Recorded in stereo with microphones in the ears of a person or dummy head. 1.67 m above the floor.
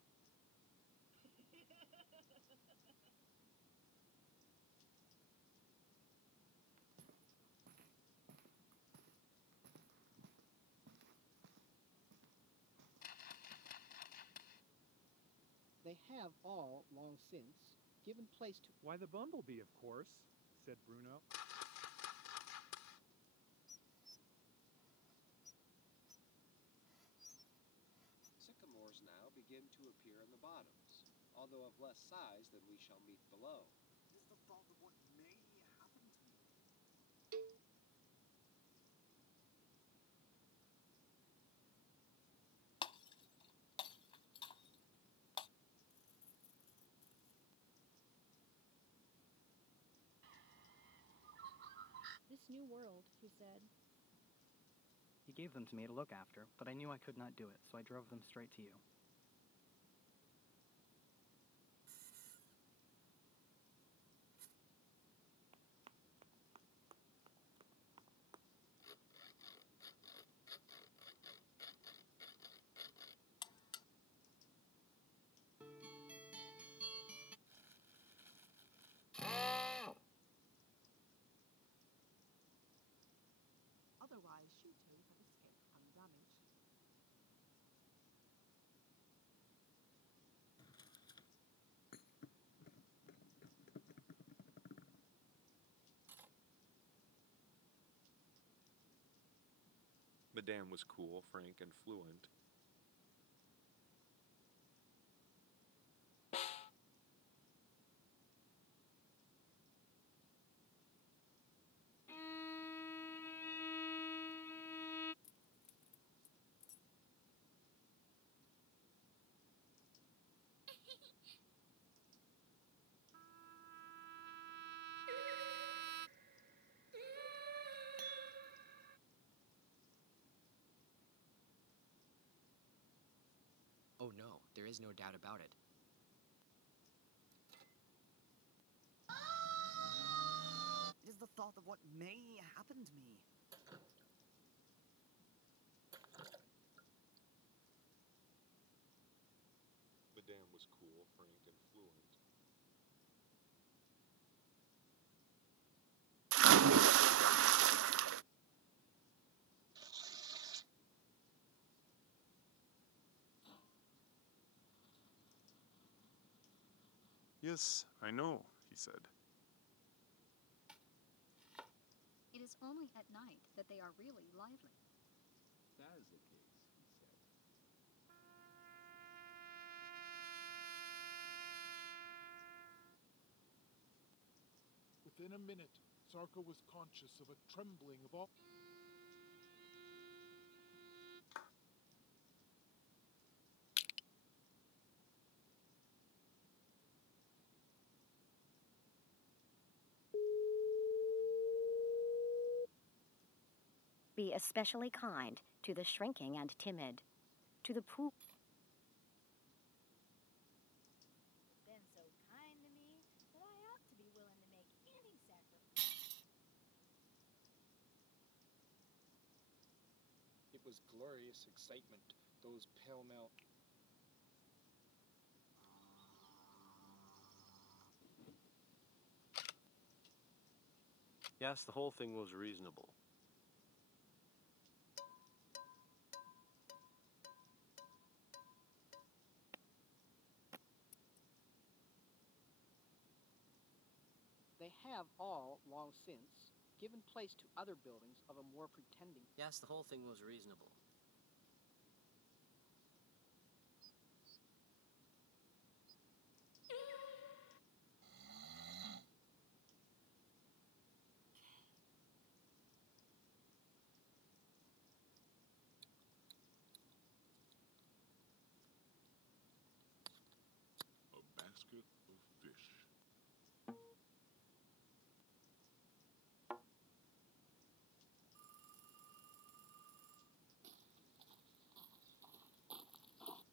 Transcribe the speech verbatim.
They have all, long since, given place to... Why, the bumblebee, of course, said Bruno. Sycamores now begin to appear in the bottoms, although of less size than we shall meet below. Is the thought of what may happen to me? This new world, he said. He gave them to me to look after, but I knew I could not do it, so I drove them straight to you. Otherwise, you two have escaped undamaged. Madame was cool, frank, and fluent. Oh no, there is no doubt about it. It is the thought of what may happen to me. Madame was cool, frank, and fluent. Yes, I know, he said. It is only at night that they are really lively. That is the case, he said. Within a minute, Sarko was conscious of a trembling of all... Be especially kind to the shrinking and timid, to the poor. You've been so kind to me that I ought to be willing to make any sacrifice. It was glorious excitement, those pell-mell. Yes, the whole thing was reasonable. They have all, long since, given place to other buildings of a more pretending... Yes, the whole thing was reasonable. A basket of fish.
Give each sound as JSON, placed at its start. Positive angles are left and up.
{"t": 1.1, "sound": "laughter", "side_deg": -35}
{"t": 6.8, "sound": "footsteps", "side_deg": -40}
{"t": 13.0, "sound": "a whoosh", "side_deg": 45}
{"t": 15.8, "sound": "a man speaking", "side_deg": -35}
{"t": 18.8, "sound": "a man speaking", "side_deg": -40}
{"t": 21.3, "sound": "a whoosh", "side_deg": 85}
{"t": 23.7, "sound": "dishes clattering", "side_deg": -5}
{"t": 28.4, "sound": "a man speaking", "side_deg": 40}
{"t": 34.1, "sound": "a man speaking", "side_deg": 65}
{"t": 37.3, "sound": "a cowbell", "side_deg": -40}
{"t": 42.8, "sound": "breaking glass", "side_deg": 25}
{"t": 45.9, "sound": "keys jangling", "side_deg": 35}
{"t": 50.2, "sound": "a bird", "side_deg": -60}
{"t": 52.3, "sound": "a woman speaking", "side_deg": -35}
{"t": 55.3, "sound": "a man speaking", "side_deg": 10}
{"t": 61.9, "sound": "a hiss", "side_deg": -45}
{"t": 65.5, "sound": "running footsteps", "side_deg": -30}
{"t": 68.8, "sound": "an alarm clock", "side_deg": 15}
{"t": 73.4, "sound": "a buzzer", "side_deg": 25}
{"t": 75.6, "sound": "a guitar", "side_deg": -10}
{"t": 77.5, "sound": "crumpling", "side_deg": -10}
{"t": 79.1, "sound": "a drill", "side_deg": 0}
{"t": 84.0, "sound": "a woman speaking", "side_deg": -80}
{"t": 90.6, "sound": "a drawer", "side_deg": 25}
{"t": 91.9, "sound": "a thud", "side_deg": 50}
{"t": 96.1, "sound": "cutlery clinking", "side_deg": -15}
{"t": 100.3, "sound": "a man speaking", "side_deg": -50}
{"t": 106.3, "sound": "a snare drum", "side_deg": 35}
{"t": 112.1, "sound": "a violin", "side_deg": 10}
{"t": 115.2, "sound": "keys jangling", "side_deg": 35}
{"t": 120.7, "sound": "a giggle", "side_deg": -50}
{"t": 123.1, "sound": "a trumpet", "side_deg": -50}
{"t": 125.1, "sound": "singing", "side_deg": -45}
{"t": 128.0, "sound": "a chime", "side_deg": -50}
{"t": 134.0, "sound": "a man speaking", "side_deg": -90}
{"t": 137.3, "sound": "a microwave", "side_deg": -55}
{"t": 139.1, "sound": "a siren", "side_deg": -70}
{"t": 141.0, "sound": "a man speaking", "side_deg": -45}
{"t": 143.5, "sound": "dripping", "side_deg": -20}
{"t": 150.1, "sound": "a man speaking", "side_deg": -30}
{"t": 156.3, "sound": "a splash", "side_deg": -65}
{"t": 159.8, "sound": "tearing paper", "side_deg": -25}
{"t": 163.4, "sound": "a rattle", "side_deg": 30}
{"t": 167.4, "sound": "a man speaking", "side_deg": 65}
{"t": 170.7, "sound": "chopping", "side_deg": 0}
{"t": 172.3, "sound": "a woman speaking", "side_deg": 75}
{"t": 175.8, "sound": "a man speaking", "side_deg": 60}
{"t": 178.1, "sound": "a trumpet", "side_deg": -45}
{"t": 185.1, "sound": "a man speaking", "side_deg": 30}
{"t": 188.4, "sound": "a violin", "side_deg": -50}
{"t": 191.3, "sound": "a clap", "side_deg": 70}
{"t": 193.8, "sound": "crushing", "side_deg": 30}
{"t": 200.1, "sound": "an alarm", "side_deg": 40}
{"t": 204.2, "sound": "a woman speaking", "side_deg": 10}
{"t": 208.2, "sound": "cutlery clinking", "side_deg": -10}
{"t": 211.5, "sound": "a woman speaking", "side_deg": 40}
{"t": 215.8, "sound": "breaking glass", "side_deg": -60}
{"t": 220.5, "sound": "a man speaking", "side_deg": -25}
{"t": 223.4, "sound": "a finger snap", "side_deg": 0}
{"t": 225.6, "sound": "a bird", "side_deg": -70}
{"t": 228.0, "sound": "a camera shutter", "side_deg": 50}
{"t": 231.4, "sound": "a man speaking", "side_deg": 15}
{"t": 235.0, "sound": "dishes clattering", "side_deg": 45}
{"t": 239.5, "sound": "a clap", "side_deg": -15}
{"t": 240.9, "sound": "scissors", "side_deg": 40}
{"t": 244.6, "sound": "a man speaking", "side_deg": 5}
{"t": 249.4, "sound": "a man speaking", "side_deg": -65}
{"t": 253.8, "sound": "dishes clattering", "side_deg": -90}
{"t": 256.7, "sound": "singing", "side_deg": 65}
{"t": 258.0, "sound": "snoring", "side_deg": -60}
{"t": 261.4, "sound": "whispering", "side_deg": -40}
{"t": 265.8, "sound": "chewing", "side_deg": -25}
{"t": 271.1, "sound": "a man speaking", "side_deg": -70}
{"t": 273.7, "sound": "a guitar", "side_deg": 5}
{"t": 276.5, "sound": "a thud", "side_deg": -5}
{"t": 278.4, "sound": "a phone ringing", "side_deg": -60}
{"t": 280.6, "sound": "footsteps", "side_deg": -40}